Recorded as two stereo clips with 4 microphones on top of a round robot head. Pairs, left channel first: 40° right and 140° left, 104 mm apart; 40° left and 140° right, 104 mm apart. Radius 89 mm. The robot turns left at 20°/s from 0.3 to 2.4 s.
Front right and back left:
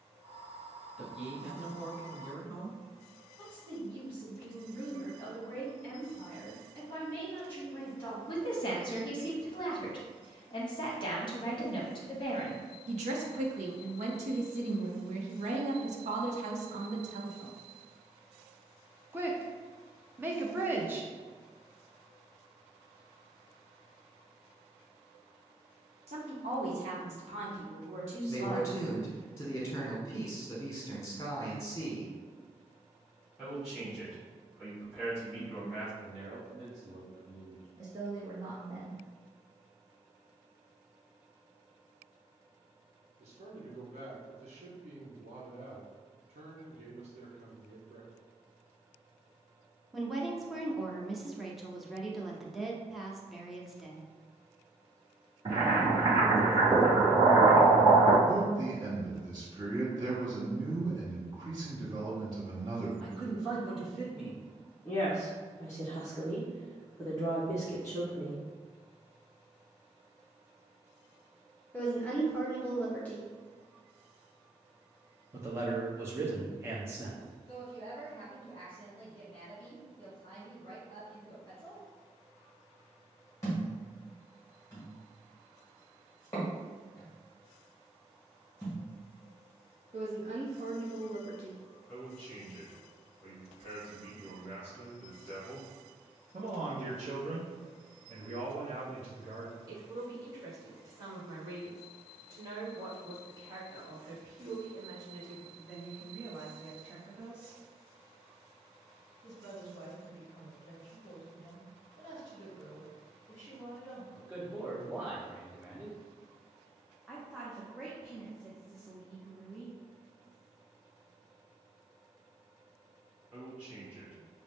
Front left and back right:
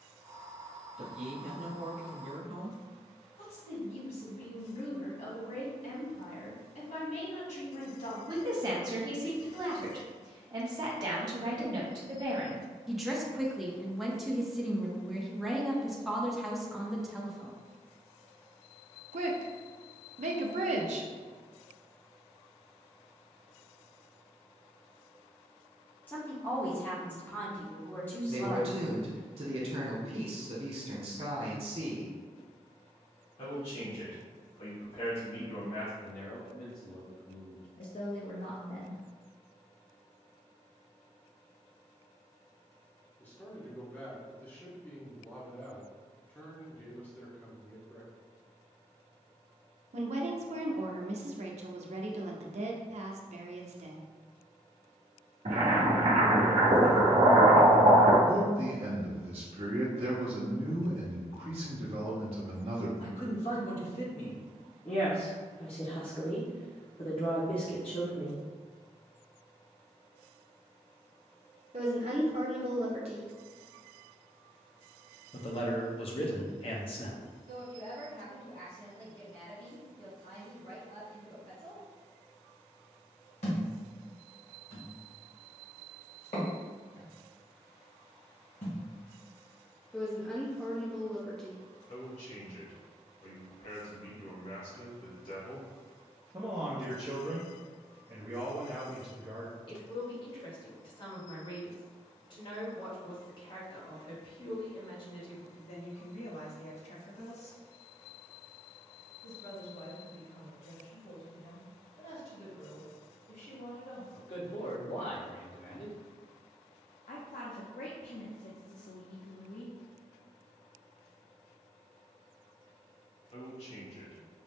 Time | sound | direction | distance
1.0 | a man speaking | 135° right | 1.1 m
3.4 | a woman speaking | 30° left | 1.8 m
8.3 | a woman speaking | 85° right | 0.8 m
12.9 | a woman speaking | 130° left | 0.6 m
19.1 | a woman speaking | 150° right | 0.5 m
26.1 | a woman speaking | 115° left | 0.9 m
28.3 | a man speaking | 100° right | 1.1 m
33.4 | a man speaking | 55° left | 1.9 m
36.0 | a man speaking | 95° left | 0.7 m
37.8 | a woman speaking | 80° left | 0.6 m
43.2 | a man speaking | 115° left | 0.9 m
49.9 | a woman speaking | 130° right | 0.8 m
55.5 | boiling | 160° right | 1.0 m
58.3 | a man speaking | 170° right | 1.0 m
63.0 | a man speaking | 55° left | 1.8 m
64.8 | a woman speaking | 20° left | 0.6 m
71.7 | a woman speaking | 115° right | 0.6 m
75.3 | a man speaking | 75° left | 0.6 m
77.5 | a woman speaking | 25° left | 1.6 m
83.4 | a thud | 20° left | 1.1 m
89.9 | a woman speaking | 125° left | 0.6 m
91.9 | a man speaking | 35° left | 1.5 m
96.3 | a man speaking | 165° left | 0.6 m
99.7 | a woman speaking | 80° left | 1.3 m
105.5 | a woman speaking | 65° left | 1.0 m
109.2 | a woman speaking | 30° left | 1.9 m
114.2 | a man speaking | 70° left | 1.1 m
117.1 | a woman speaking | 55° left | 0.5 m
123.3 | a man speaking | 60° left | 1.6 m